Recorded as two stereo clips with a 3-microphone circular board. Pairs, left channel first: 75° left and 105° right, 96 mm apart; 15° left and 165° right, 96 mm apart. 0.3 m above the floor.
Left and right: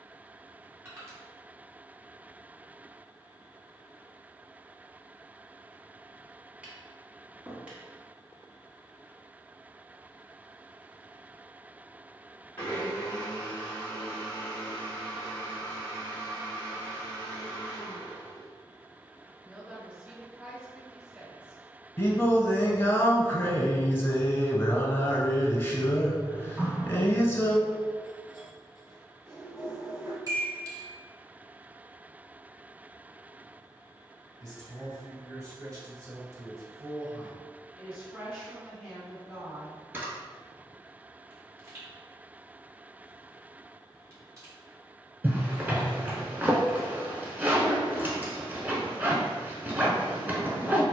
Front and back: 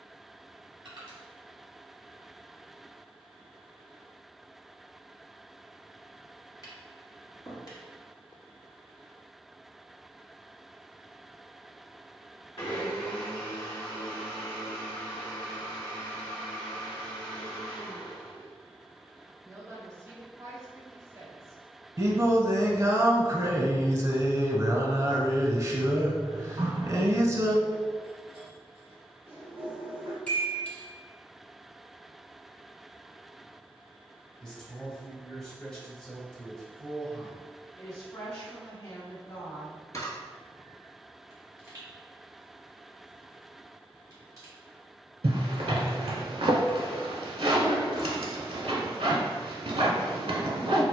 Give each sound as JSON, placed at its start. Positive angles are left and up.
{"t": 0.8, "sound": "crushing", "azimuth_deg": -160, "distance_m": 1.7}
{"t": 6.6, "sound": "tapping", "azimuth_deg": -30, "distance_m": 1.0}
{"t": 12.6, "sound": "a blender", "azimuth_deg": 10, "distance_m": 1.0}
{"t": 19.4, "sound": "a woman speaking", "azimuth_deg": -170, "distance_m": 1.0}
{"t": 22.0, "sound": "singing", "azimuth_deg": 140, "distance_m": 0.5}
{"t": 26.6, "sound": "a running tap", "azimuth_deg": -165, "distance_m": 1.5}
{"t": 30.3, "sound": "a chime", "azimuth_deg": -60, "distance_m": 0.9}
{"t": 34.4, "sound": "a man speaking", "azimuth_deg": -65, "distance_m": 1.4}
{"t": 37.8, "sound": "a woman speaking", "azimuth_deg": -10, "distance_m": 1.6}
{"t": 39.9, "sound": "a camera shutter", "azimuth_deg": -40, "distance_m": 0.8}
{"t": 41.3, "sound": "a pop", "azimuth_deg": -140, "distance_m": 1.9}
{"t": 45.2, "sound": "a zipper", "azimuth_deg": -175, "distance_m": 0.7}